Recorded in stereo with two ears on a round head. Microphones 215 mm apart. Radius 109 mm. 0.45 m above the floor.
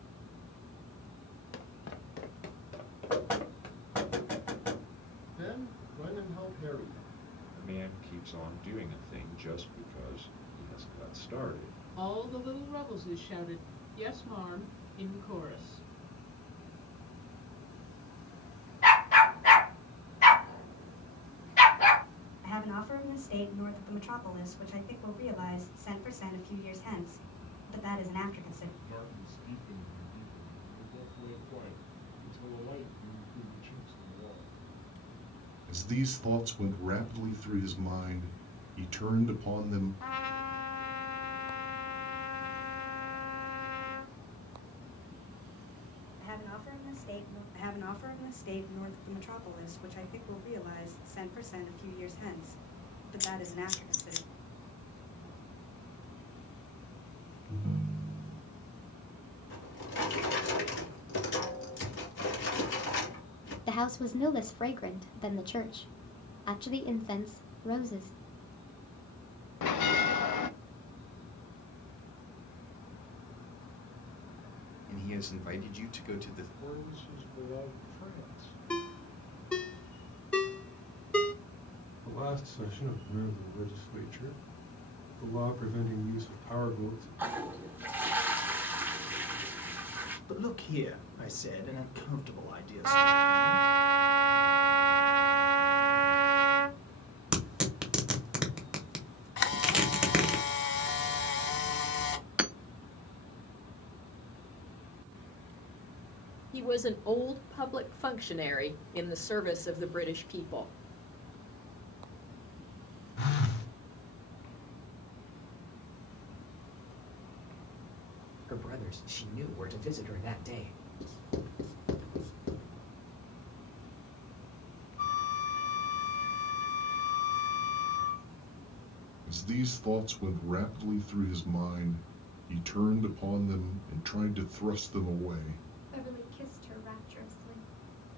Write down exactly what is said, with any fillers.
Ben, run and help Harry. The man keeps on doing a thing just because he hasn't got started. All the little Ruggleses shouted, "Yes, marm," in chorus. I have an offer of an estate north of the metropolis, which I think will realize cent for cent a few years hence. But that is an after consideration. Darkness deepened and deepened. The wolf lay quiet until a light came through the chinks in the wall. As these thoughts went rapidly through his mind, he turned upon them I have an offer of an estate I have an offer of an estate north of the metropolis, which I think will realize cent for cent a few years hence. But that is an after consideration. The house was no less fragrant than the church. After the incense, roses. And he has invited you to go to the... Where is his beloved France? The last session of the Nerval legislature, the law preventing the use of power votes. But look here, I said, an uncomfortable idea He was an old public functionary in the service of the British people. Her brothers, she knew, were to visit her that day. As these thoughts went rapidly through his mind, he turned upon them and tried to thrust them away. Beverly kissed her rapturously.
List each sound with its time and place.
1.5 s footsteps: 55° left (ahead or behind), 0.6 m; by 4.1 s 20° left (ahead or behind), 2 m
3.1 s knocking: 10° left (ahead or behind), 3 m
5.4 s a man speaking: 5° right (ahead or behind), 3.5 m
7.5 s a man speaking: 5° right (ahead or behind), 4 m
12.0 s a woman speaking: centre (ahead or behind), 3.5 m
18.8 s a dog barking: 35° left (ahead or behind), 3 m
22.4 s a woman speaking: 70° left (ahead or behind), 2.5 m
28.8 s a man speaking: 50° left (ahead or behind), 3 m
35.7 s a man speaking: 30° right (ahead or behind), 0.9 m
40.0 s a trumpet: 80° left, 1.1 m
46.2 s a woman speaking: 15° left (ahead or behind), 2 m
47.5 s a woman speaking: 50° left (ahead or behind), 1.4 m
53.2 s scissors: 45° left (ahead or behind), 0.5 m
57.5 s a ringtone: 5° left (ahead or behind), 2.5 m
59.5 s a drawer: 50° left (ahead or behind), 2.5 m
63.7 s a woman speaking: 20° left (ahead or behind), 0.7 m
69.6 s a bell: 85° left, 0.6 m
74.9 s a man speaking: 35° left (ahead or behind), 0.9 m
76.6 s a man speaking: 30° left (ahead or behind), 1.1 m
78.7 s a ringtone: 5° left (ahead or behind), 0.5 m
82.0 s a man speaking: 15° left (ahead or behind), 3 m
87.2 s a toilet flushing: 10° right (ahead or behind), 0.6 m
90.3 s a man speaking: 55° left (ahead or behind), 2.0 m
92.8 s a trumpet: 80° right, 0.5 m
97.3 s tearing paper: 5° right (ahead or behind), 1.3 m
99.4 s a camera shutter: 45° left (ahead or behind), 0.6 m
102.4 s hammering: 5° right (ahead or behind), 0.6 m
106.5 s a woman speaking: 10° left (ahead or behind), 0.9 m
113.2 s a phone buzzing: 45° left (ahead or behind), 0.8 m
118.5 s a man speaking: 15° left (ahead or behind), 1.2 m
121.0 s writing: 60° left (ahead or behind), 1.4 m
125.0 s a flute: 35° left (ahead or behind), 1.1 m
129.3 s a man speaking: 25° right (ahead or behind), 1.2 m
135.9 s a woman speaking: 35° left (ahead or behind), 4 m